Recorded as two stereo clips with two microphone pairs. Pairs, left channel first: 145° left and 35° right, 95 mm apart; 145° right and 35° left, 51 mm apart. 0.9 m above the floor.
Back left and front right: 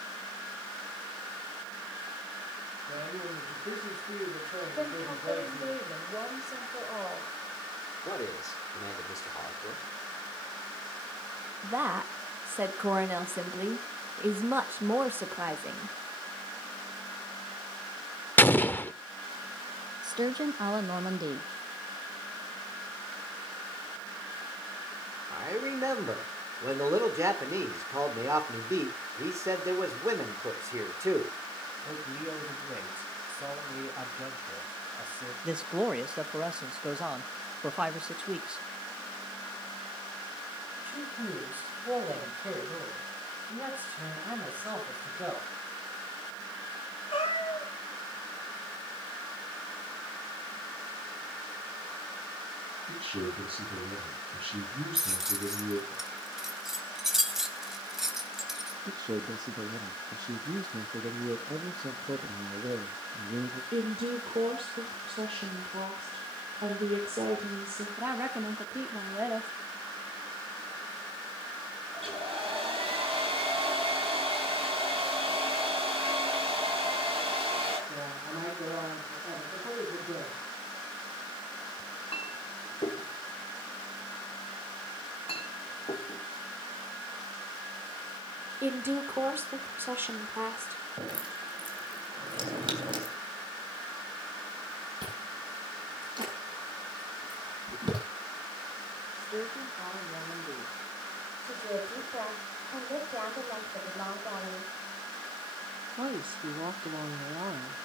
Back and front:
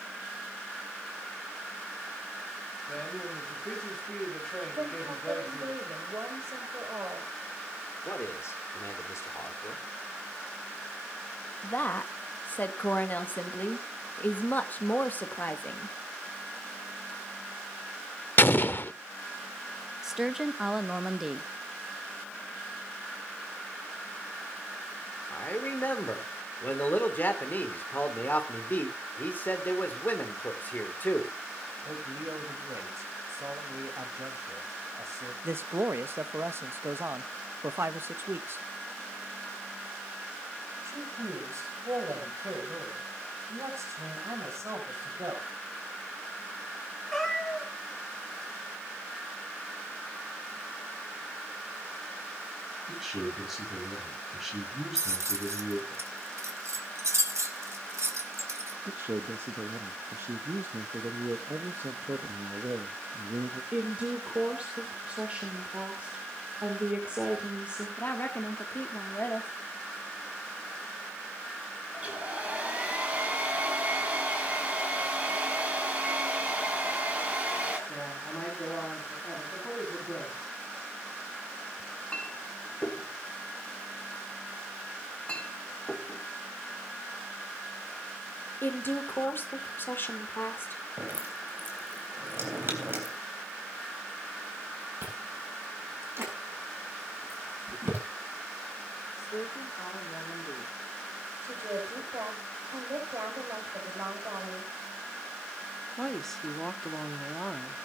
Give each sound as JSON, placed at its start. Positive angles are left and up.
{"t": 2.9, "sound": "a man speaking", "azimuth_deg": -70, "distance_m": 6.5}
{"t": 4.7, "sound": "a woman speaking", "azimuth_deg": 50, "distance_m": 4.0}
{"t": 8.1, "sound": "a man speaking", "azimuth_deg": -165, "distance_m": 2.5}
{"t": 11.6, "sound": "a woman speaking", "azimuth_deg": -100, "distance_m": 1.5}
{"t": 18.4, "sound": "an explosion", "azimuth_deg": -160, "distance_m": 0.7}
{"t": 20.0, "sound": "a woman speaking", "azimuth_deg": -45, "distance_m": 0.7}
{"t": 25.3, "sound": "a man speaking", "azimuth_deg": -95, "distance_m": 2.5}
{"t": 31.8, "sound": "a man speaking", "azimuth_deg": 35, "distance_m": 3.5}
{"t": 35.4, "sound": "a man speaking", "azimuth_deg": 45, "distance_m": 0.8}
{"t": 40.9, "sound": "a man speaking", "azimuth_deg": 35, "distance_m": 5.5}
{"t": 47.1, "sound": "a cat meowing", "azimuth_deg": 135, "distance_m": 2.5}
{"t": 52.9, "sound": "a man speaking", "azimuth_deg": -50, "distance_m": 7.0}
{"t": 55.0, "sound": "keys jangling", "azimuth_deg": 50, "distance_m": 1.5}
{"t": 58.9, "sound": "a man speaking", "azimuth_deg": 5, "distance_m": 0.8}
{"t": 63.7, "sound": "a woman speaking", "azimuth_deg": -30, "distance_m": 3.0}
{"t": 68.0, "sound": "a woman speaking", "azimuth_deg": -100, "distance_m": 2.0}
{"t": 71.9, "sound": "a hair dryer", "azimuth_deg": -25, "distance_m": 4.0}
{"t": 77.9, "sound": "a man speaking", "azimuth_deg": -80, "distance_m": 7.5}
{"t": 81.8, "sound": "a clink", "azimuth_deg": 150, "distance_m": 1.4}
{"t": 88.6, "sound": "a woman speaking", "azimuth_deg": -105, "distance_m": 2.5}
{"t": 91.0, "sound": "dripping", "azimuth_deg": -5, "distance_m": 3.5}
{"t": 95.0, "sound": "chewing", "azimuth_deg": 0, "distance_m": 7.0}
{"t": 99.2, "sound": "a woman speaking", "azimuth_deg": -120, "distance_m": 2.5}
{"t": 101.4, "sound": "a woman speaking", "azimuth_deg": 25, "distance_m": 6.0}
{"t": 106.0, "sound": "a woman speaking", "azimuth_deg": -65, "distance_m": 1.3}